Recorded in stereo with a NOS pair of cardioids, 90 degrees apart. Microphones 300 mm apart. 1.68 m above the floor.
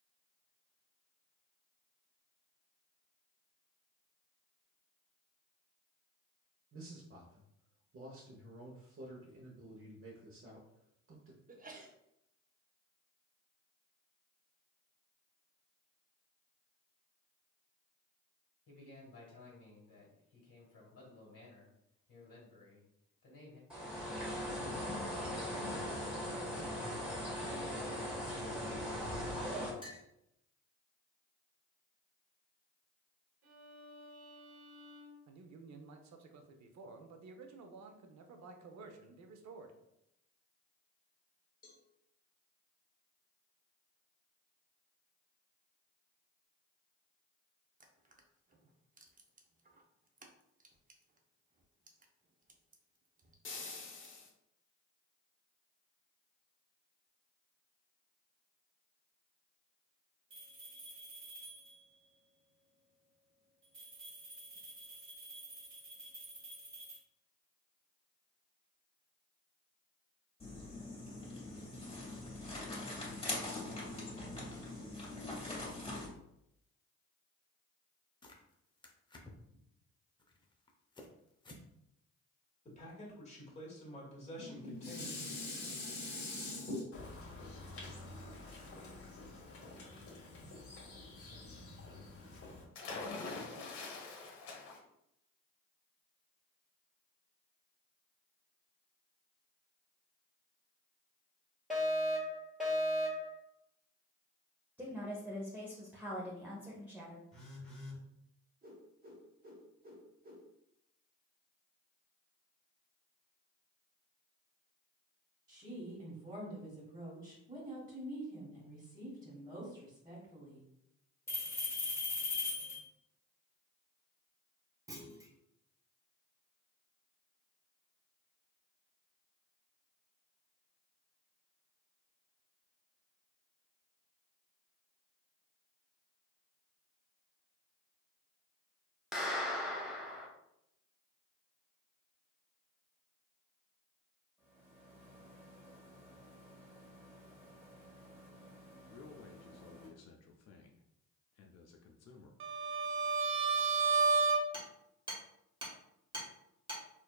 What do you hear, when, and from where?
6.7 s a man speaking: 45° right, 0.9 m
11.5 s a sneeze: 30° right, 0.8 m
18.7 s a man speaking: 55° left, 1.9 m
23.7 s a bird: 5° right, 1.8 m
29.8 s a clink: 15° left, 1.8 m
33.4 s a violin: 55° right, 0.9 m
35.3 s a man speaking: 65° right, 0.7 m
41.6 s a cowbell: 30° left, 1.0 m
47.8 s crushing: 30° right, 0.6 m
53.5 s frying: 45° left, 1.0 m
60.3 s a bell: 45° right, 1.1 m
70.4 s crumpling: 20° left, 2.0 m
78.2 s tearing paper: 15° left, 0.6 m
82.7 s a man speaking: 25° left, 1.9 m
84.4 s dishes clattering: 35° left, 2.0 m
86.9 s a bird: 50° left, 1.5 m
92.8 s a splash: 65° left, 1.3 m
101.7 s a fire alarm: straight ahead, 1.9 m
104.8 s a woman speaking: 5° right, 0.9 m
107.3 s a phone buzzing: straight ahead, 1.9 m
108.6 s a whoosh: 30° right, 1.2 m
115.5 s a woman speaking: 15° right, 1.4 m
121.3 s a bell: 10° left, 1.0 m
124.9 s a clunk: 10° right, 0.7 m
139.1 s a clap: straight ahead, 1.0 m
144.4 s a rattle: 10° right, 1.7 m
148.9 s a man speaking: 60° left, 0.6 m
152.4 s a violin: 45° right, 0.5 m
154.5 s hammering: 15° right, 1.3 m